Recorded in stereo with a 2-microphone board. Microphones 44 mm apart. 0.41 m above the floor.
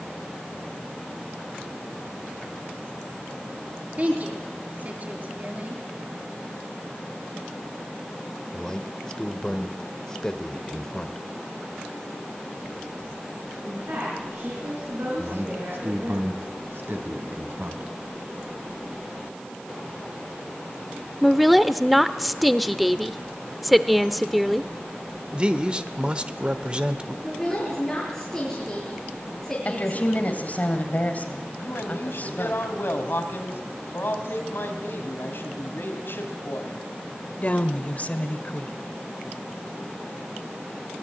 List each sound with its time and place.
4.0 s a woman speaking: 40° right (ahead or behind), 5.5 m
8.5 s a man speaking: 15° left (ahead or behind), 1.5 m
13.6 s a woman speaking: 80° right, 6.5 m
15.2 s a man speaking: 55° right (ahead or behind), 3.5 m
21.2 s a woman speaking: centre (ahead or behind), 0.8 m
25.3 s a man speaking: 25° right (ahead or behind), 1.2 m
27.2 s a woman speaking: 10° left (ahead or behind), 7 m
29.6 s a woman speaking: 40° left (ahead or behind), 2.5 m
31.6 s a man speaking: 65° left (ahead or behind), 3.5 m
37.4 s a woman speaking: 40° left (ahead or behind), 1.4 m